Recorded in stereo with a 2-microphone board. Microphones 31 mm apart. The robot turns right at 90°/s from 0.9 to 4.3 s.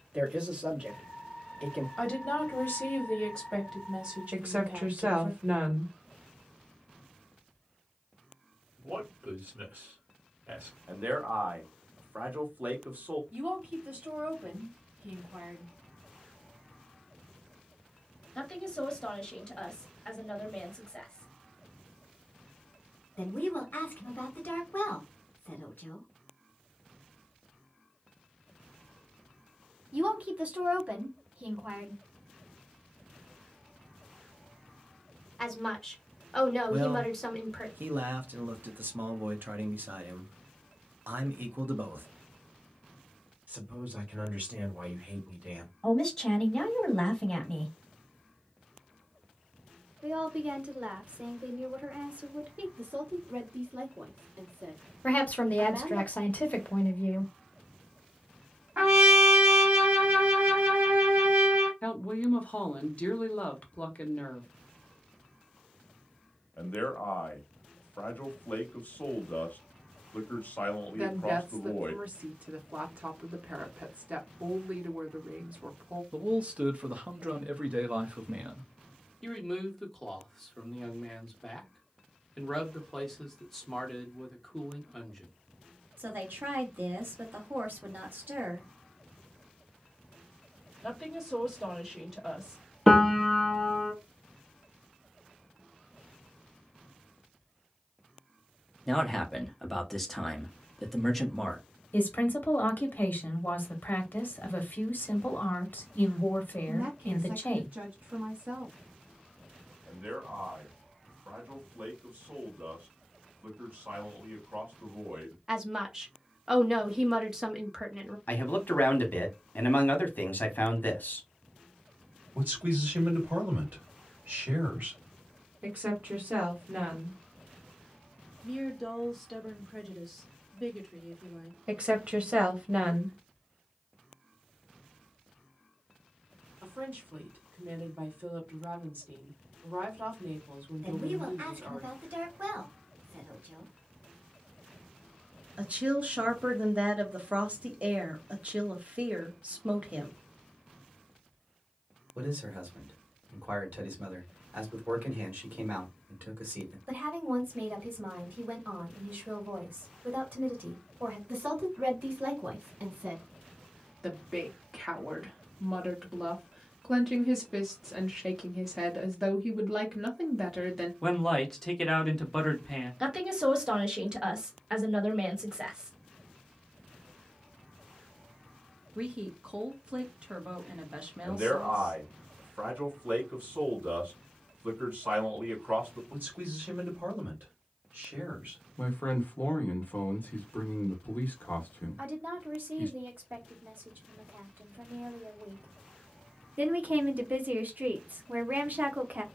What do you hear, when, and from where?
0.1 s a man speaking: 30° right (ahead or behind), 1.2 m; by 1.9 s 55° left (ahead or behind), 1.2 m
2.0 s a woman speaking: 20° left, 1.2 m; by 5.3 s 130° right, 1.2 m
4.3 s a woman speaking: 60° right (ahead or behind), 1.2 m
8.8 s a man speaking: 75° right (ahead or behind), 1.4 m
10.9 s a man speaking: 55° right (ahead or behind), 0.7 m
13.3 s a woman speaking: 55° right (ahead or behind), 1.4 m
18.4 s a woman speaking: 20° left (ahead or behind), 1.0 m
23.2 s a woman speaking: 80° left, 0.9 m
29.9 s a woman speaking: 45° right (ahead or behind), 1.2 m
35.4 s a woman speaking: 5° left (ahead or behind), 1.0 m
36.7 s a man speaking: 80° right, 0.5 m
43.5 s a man speaking: 55° right (ahead or behind), 1.1 m
45.8 s a woman speaking: 15° left (ahead or behind), 1.3 m
50.0 s a woman speaking: 40° right (ahead or behind), 0.7 m
52.8 s a woman speaking: 85° right, 1.2 m
55.0 s a woman speaking: 50° left (ahead or behind), 0.7 m
58.8 s a trumpet: 85° right, 1.5 m
61.8 s a woman speaking: 45° left (ahead or behind), 0.7 m
66.6 s a man speaking: 55° left (ahead or behind), 0.8 m
70.9 s a woman speaking: 45° right (ahead or behind), 0.6 m
76.1 s a man speaking: 45° right (ahead or behind), 0.6 m
79.2 s a man speaking: centre (ahead or behind), 0.9 m
86.0 s a woman speaking: 80° right, 1.0 m
90.8 s a woman speaking: 10° right (ahead or behind), 0.9 m
92.9 s a piano: 5° left (ahead or behind), 0.6 m
98.9 s a man speaking: centre (ahead or behind), 0.7 m
101.9 s a woman speaking: 70° left (ahead or behind), 0.9 m
106.7 s a woman speaking: 85° right, 0.9 m
109.8 s a man speaking: 60° right (ahead or behind), 1.4 m
115.5 s a woman speaking: 20° right (ahead or behind), 0.7 m
118.3 s a man speaking: 70° left (ahead or behind), 0.7 m
122.3 s a man speaking: 75° right (ahead or behind), 1.5 m
125.6 s a woman speaking: 65° right (ahead or behind), 1.0 m
128.4 s a woman speaking: centre (ahead or behind), 0.9 m
131.7 s a woman speaking: 40° right (ahead or behind), 0.8 m
136.6 s a woman speaking: 75° right (ahead or behind), 1.3 m
140.8 s a woman speaking: 75° right (ahead or behind), 1.7 m
145.6 s a woman speaking: 45° right (ahead or behind), 0.8 m
152.2 s a man speaking: 70° right (ahead or behind), 1.3 m
156.9 s a woman speaking: 80° right, 1.6 m
161.3 s a woman speaking: 75° right (ahead or behind), 1.7 m
164.0 s a woman speaking: 5° right (ahead or behind), 0.8 m
171.0 s a man speaking: 10° left (ahead or behind), 0.8 m
173.0 s a woman speaking: 25° right (ahead or behind), 0.9 m
178.9 s a woman speaking: 35° right (ahead or behind), 0.6 m
181.2 s a man speaking: 70° right (ahead or behind), 1.7 m
186.1 s a man speaking: 70° right (ahead or behind), 1.3 m
188.8 s a man speaking: 60° left (ahead or behind), 0.7 m
192.0 s a woman speaking: 70° right (ahead or behind), 1.2 m
196.6 s a woman speaking: 55° right (ahead or behind), 0.6 m